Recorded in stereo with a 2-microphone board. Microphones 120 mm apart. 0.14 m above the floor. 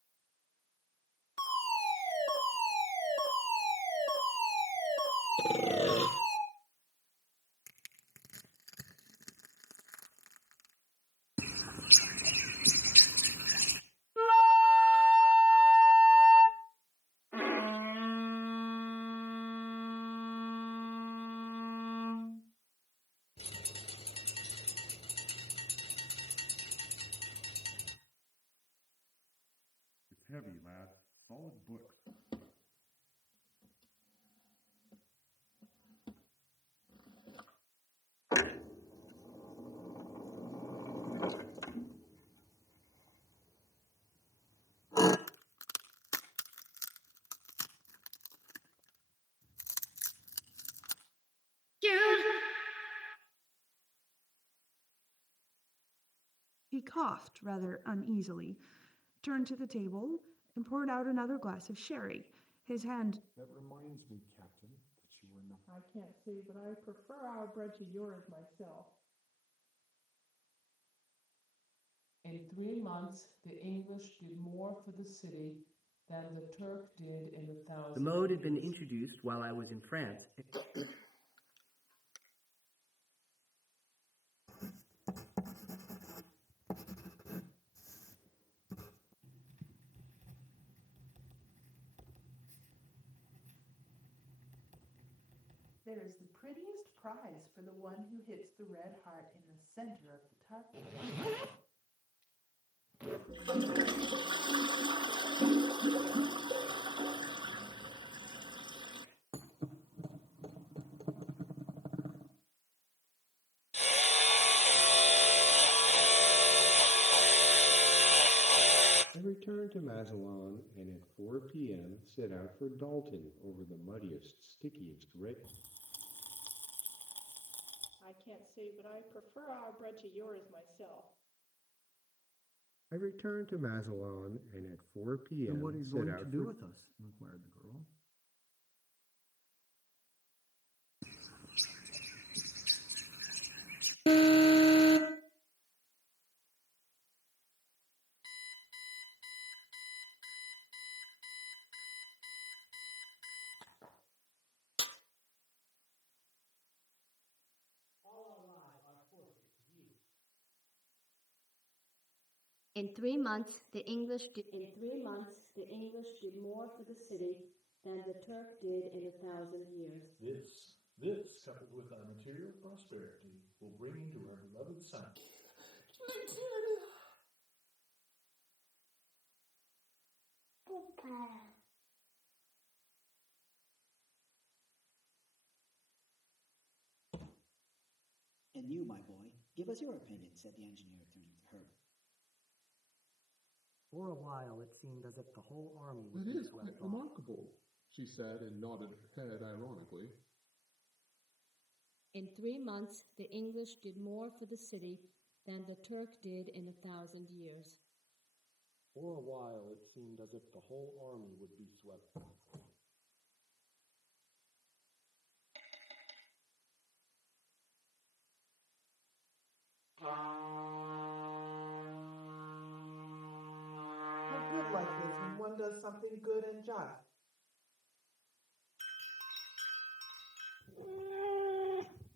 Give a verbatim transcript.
Heavy, lad. Solid books. He coughed rather uneasily, turned to the table, and poured out another glass of sherry. His hand... That reminds me, Captain, that you were not... I can't say, but I prefer our bread to yours myself. In three months, the English did more for the city than the Turk did in a thousand... The mode had been introduced while I was in France. There's the prettiest prize for the one who hits the red heart in the center of the target. I returned to Mazalan and at four p.m. set out for Dalton over the muddiest, stickiest red... I can't say, but I prefer our bread to yours myself. I returned to Mazalan and at four p.m. And what are you going to do with us? Inquired the girl. In three months, the English did in three months the English did more for the city than the Turk did in a thousand years. This, this, coupled with our material prosperity, will bring into our beloved son. And you, my boy, give us your opinion, said the engineer, turning to Herbert. For a while, it seemed as if the whole army would be swept off. It is quite remarkable, she said, and nodded her head ironically. In three months, the English did more for the city than the Turk did in a thousand years. For a while, it seemed as if the whole army would be swept off. Like this when one does something good and just.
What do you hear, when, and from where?
1.4 s a fire alarm: 55° left (ahead or behind), 4 m
5.4 s sawing: 60° left (ahead or behind), 2.5 m
7.7 s crushing: 25° left (ahead or behind), 1.4 m
11.4 s a bird: 20° right (ahead or behind), 0.6 m
14.2 s a flute: 10° right (ahead or behind), 0.8 m
17.3 s a violin: 10° left (ahead or behind), 3.5 m
23.4 s a bird: 55° left (ahead or behind), 0.6 m
30.1 s a man speaking: 20° left (ahead or behind), 2.5 m
32.1 s a drawer: 40° left (ahead or behind), 1.7 m
38.3 s a clunk: 30° left (ahead or behind), 0.7 m
45.3 s a crack: 25° left (ahead or behind), 0.8 m
51.8 s singing: 5° right (ahead or behind), 1.0 m
56.7 s a woman speaking: 5° right (ahead or behind), 1.0 m
63.4 s a man speaking: 20° left (ahead or behind), 4 m
65.7 s a woman speaking: 10° left (ahead or behind), 3.5 m
72.2 s a woman speaking: 80° left, 8.5 m
78.0 s a man speaking: 15° right (ahead or behind), 2.0 m
80.5 s throat clearing: 35° left (ahead or behind), 1.2 m
84.5 s writing: 25° left (ahead or behind), 1.7 m
89.2 s writing: 85° right, 4.5 m
95.8 s a woman speaking: 5° right (ahead or behind), 9 m
100.7 s a zipper: 10° right (ahead or behind), 5.5 m
103.3 s a toilet flushing: 45° right (ahead or behind), 1.9 m
109.3 s a thud: 55° right (ahead or behind), 2.5 m
113.7 s hammering: 70° left (ahead or behind), 1.1 m
119.1 s a man speaking: 65° left (ahead or behind), 3 m
125.4 s a pop: 15° left (ahead or behind), 2.5 m
128.0 s a woman speaking: 55° left (ahead or behind), 4 m
132.9 s a man speaking: 20° right (ahead or behind), 1.3 m
135.5 s a man speaking: 20° right (ahead or behind), 1.2 m
141.0 s a bird: 20° right (ahead or behind), 0.7 m
144.1 s an alarm: 50° left (ahead or behind), 1.7 m
148.2 s an alarm clock: 40° left (ahead or behind), 5.5 m
154.8 s a snare drum: 45° left (ahead or behind), 1.0 m
158.0 s a man speaking: 75° left (ahead or behind), 8 m
162.8 s a woman speaking: 5° left (ahead or behind), 1.8 m
164.5 s a woman speaking: 70° left (ahead or behind), 5 m
170.2 s a man speaking: 45° right (ahead or behind), 9 m
175.2 s a sneeze: 40° right (ahead or behind), 4 m
180.7 s a child speaking: 20° right (ahead or behind), 9 m
187.1 s a thud: 70° left (ahead or behind), 6 m
188.5 s a man speaking: 65° left (ahead or behind), 4 m
193.9 s a man speaking: 20° right (ahead or behind), 1.6 m
196.1 s a man speaking: 40° right (ahead or behind), 2.5 m
202.1 s a woman speaking: 55° right (ahead or behind), 2 m
208.9 s a man speaking: 55° right (ahead or behind), 3 m
212.2 s a squeak: 20° right (ahead or behind), 5 m
215.6 s tapping: 65° right (ahead or behind), 4.5 m
220.0 s a trumpet: 50° right (ahead or behind), 10 m
224.3 s a woman speaking: 35° right (ahead or behind), 7.5 m
228.8 s a doorbell: 70° right (ahead or behind), 5 m
230.6 s a cat meowing: 80° right, 2 m